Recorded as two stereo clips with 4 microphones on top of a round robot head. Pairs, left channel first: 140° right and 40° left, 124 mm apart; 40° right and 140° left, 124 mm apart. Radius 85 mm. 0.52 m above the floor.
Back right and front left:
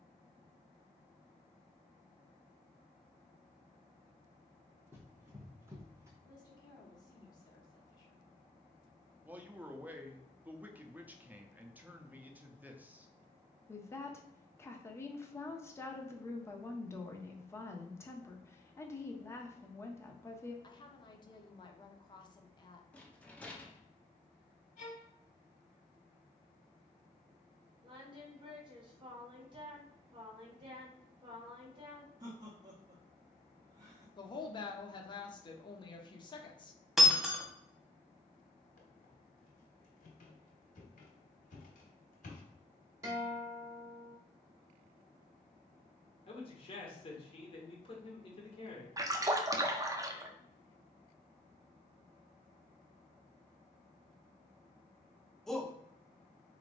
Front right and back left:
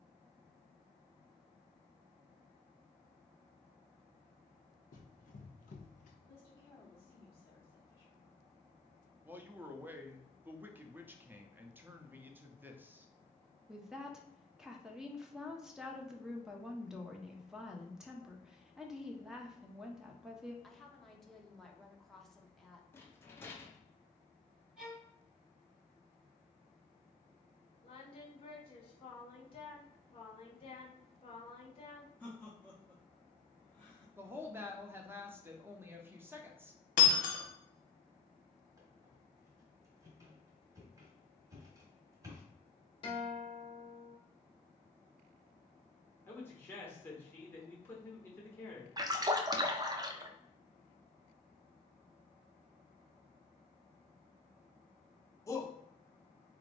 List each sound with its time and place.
4.9 s running footsteps: 35° right, 1.3 m; by 6.2 s 25° right, 0.7 m
6.2 s a woman speaking: 100° right, 1.3 m
9.2 s a man speaking: 95° left, 0.6 m
13.7 s a woman speaking: 140° right, 0.7 m
20.6 s a woman speaking: 125° right, 0.8 m
22.9 s a rattle: 75° right, 1.0 m
24.8 s a violin: 130° right, 1.2 m
27.8 s singing: 5° right, 1.2 m
32.2 s laughter: 30° left, 1.0 m
34.2 s a woman speaking: 160° right, 0.8 m
37.0 s breaking glass: 50° right, 1.0 m
38.8 s a squeak: 155° right, 1.1 m
43.0 s a guitar: 15° right, 1.8 m
46.3 s a man speaking: 110° right, 1.5 m
49.0 s a splash: 95° left, 0.5 m
55.5 s a shout: 55° right, 1.0 m